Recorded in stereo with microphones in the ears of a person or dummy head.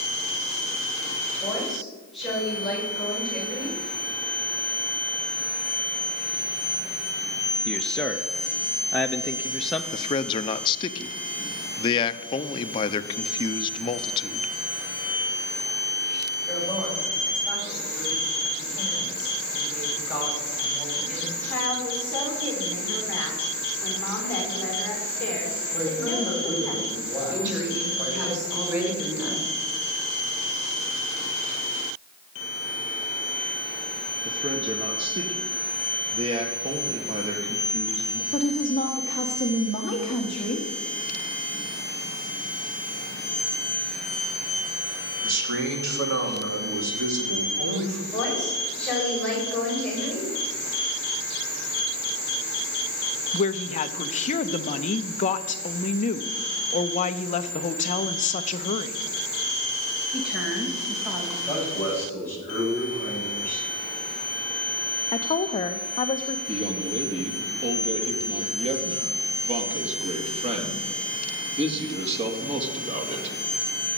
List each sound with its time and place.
1.4 s a woman speaking: 5° left (ahead or behind), 7 m
7.7 s a man speaking: centre (ahead or behind), 0.6 m
9.9 s a man speaking: 25° left (ahead or behind), 0.7 m
16.5 s a woman speaking: centre (ahead or behind), 7.5 m
21.3 s a woman speaking: 15° left (ahead or behind), 5.5 m
25.7 s a man speaking: centre (ahead or behind), 7.5 m
27.3 s a woman speaking: 20° right (ahead or behind), 5.5 m
34.2 s a man speaking: 35° right (ahead or behind), 1.5 m
38.3 s a woman speaking: 35° left (ahead or behind), 1.4 m
45.2 s a man speaking: 70° right (ahead or behind), 3 m
48.1 s a woman speaking: 10° left (ahead or behind), 6.5 m
53.3 s a woman speaking: 45° left (ahead or behind), 0.7 m
60.1 s a woman speaking: centre (ahead or behind), 2.5 m
61.4 s a man speaking: 20° left (ahead or behind), 7.5 m
65.1 s a woman speaking: 35° left (ahead or behind), 0.6 m
66.5 s a man speaking: 35° right (ahead or behind), 2.5 m